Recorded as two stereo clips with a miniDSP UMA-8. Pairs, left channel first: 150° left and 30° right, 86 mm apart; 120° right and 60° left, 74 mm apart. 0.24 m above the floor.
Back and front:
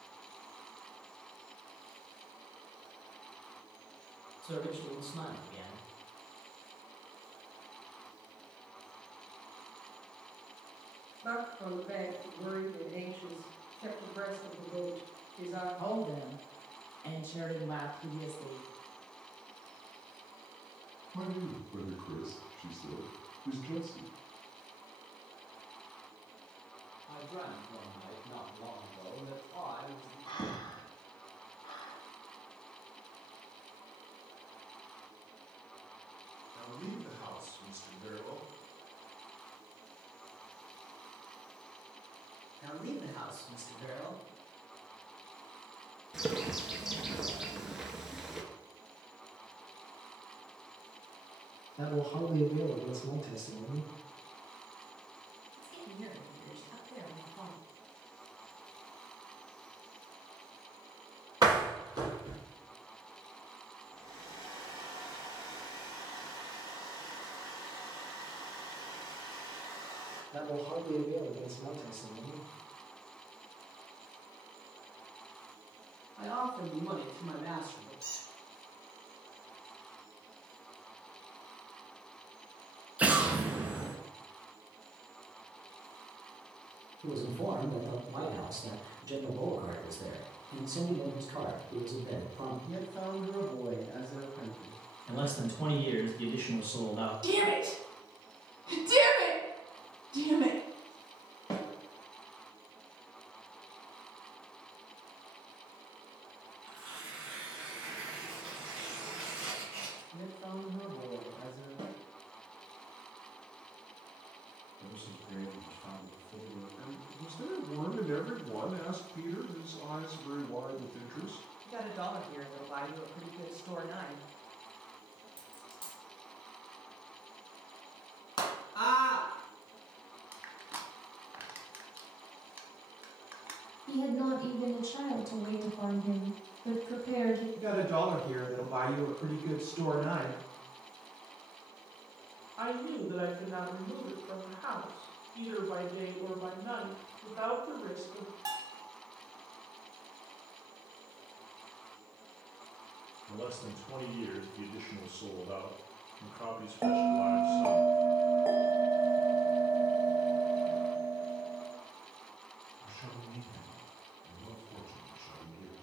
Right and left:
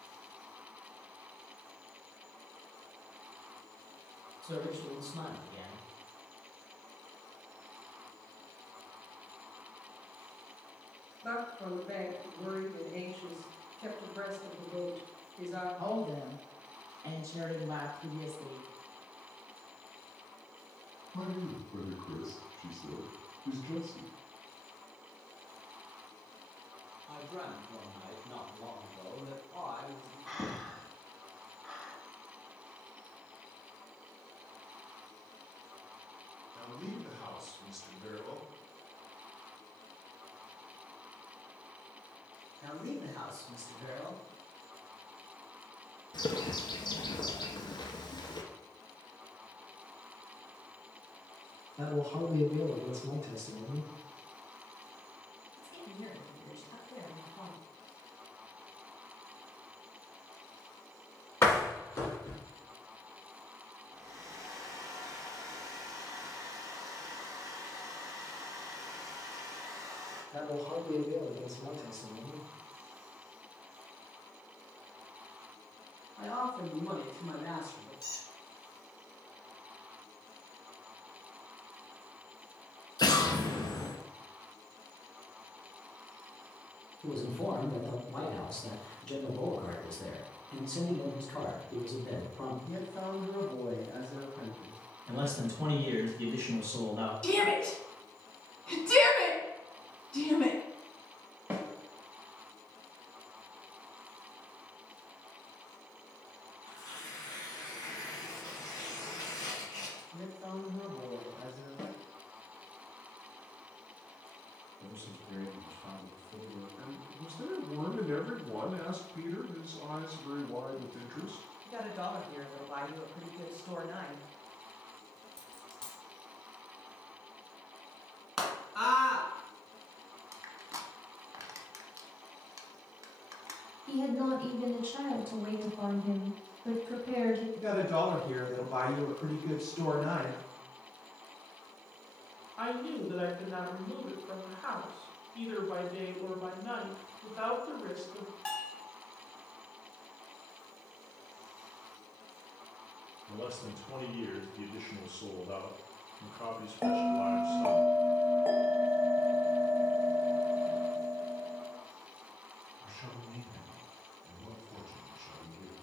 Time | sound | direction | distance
4.4 | a man speaking | 75° left | 2.5 m
11.2 | a woman speaking | 25° right | 1.5 m
15.8 | a woman speaking | 95° left | 1.7 m
21.1 | a man speaking | 110° right | 2.5 m
27.1 | a man speaking | 135° left | 2.0 m
30.3 | breathing | 150° left | 0.7 m
36.5 | a man speaking | 25° right | 1.4 m
42.6 | a man speaking | 60° left | 1.5 m
46.1 | a bird | 115° right | 0.6 m
51.8 | a man speaking | 105° left | 1.9 m
55.6 | a woman speaking | 115° right | 2 m
61.4 | a door slam | 70° right | 2 m
63.9 | a hair dryer | 105° left | 1.4 m
70.3 | a man speaking | 90° right | 2.5 m
76.2 | a man speaking | 80° right | 1.9 m
78.0 | a squeak | 85° right | 2.5 m
83.0 | an explosion | 105° right | 0.7 m
87.0 | a man speaking | 50° right | 1.7 m
92.7 | a man speaking | 130° right | 1.9 m
95.1 | a man speaking | 95° left | 1.6 m
97.2 | a shout | 45° right | 2 m
101.5 | a snare drum | 115° left | 1.1 m
106.6 | tearing paper | 105° right | 2.5 m
110.1 | a man speaking | 110° left | 1.9 m
111.8 | a snare drum | 45° right | 1.6 m
114.8 | a man speaking | 85° left | 1.4 m
116.8 | a man speaking | 100° left | 1.0 m
121.7 | a man speaking | 30° left | 1.0 m
125.4 | a dropped coin | 160° left | 0.9 m
128.4 | a scream | 140° left | 1.9 m
130.3 | crushing | 30° left | 0.7 m
133.9 | a woman speaking | 115° left | 1.5 m
137.6 | a man speaking | 85° right | 2.5 m
142.6 | a woman speaking | 40° right | 1.2 m
148.4 | a bell | 45° right | 1.0 m
153.3 | a man speaking | 80° right | 1.8 m
156.8 | a bell | 15° left | 0.5 m
162.8 | a man speaking | 135° left | 1.8 m